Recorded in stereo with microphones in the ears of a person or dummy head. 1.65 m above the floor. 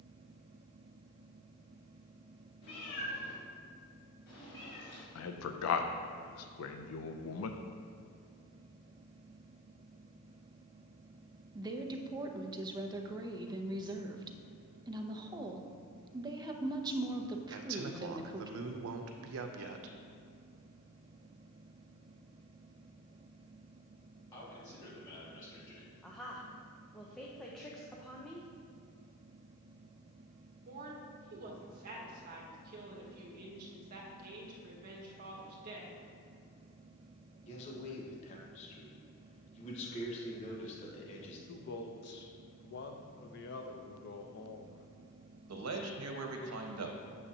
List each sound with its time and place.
2.6 s a cat meowing: 60° left (ahead or behind), 3 m; by 5.0 s 45° left (ahead or behind), 2.5 m
5.2 s a man speaking: 75° left (ahead or behind), 0.6 m
11.6 s a woman speaking: 20° right (ahead or behind), 0.7 m
17.5 s a man speaking: 70° right (ahead or behind), 0.7 m
24.3 s a man speaking: 20° left (ahead or behind), 2.5 m
26.0 s a woman speaking: 5° left (ahead or behind), 0.7 m
30.6 s a woman speaking: 50° right (ahead or behind), 1.6 m
37.5 s a man speaking: 40° left (ahead or behind), 1.4 m
41.5 s a man speaking: 55° left (ahead or behind), 0.7 m
45.5 s a man speaking: 75° right (ahead or behind), 0.9 m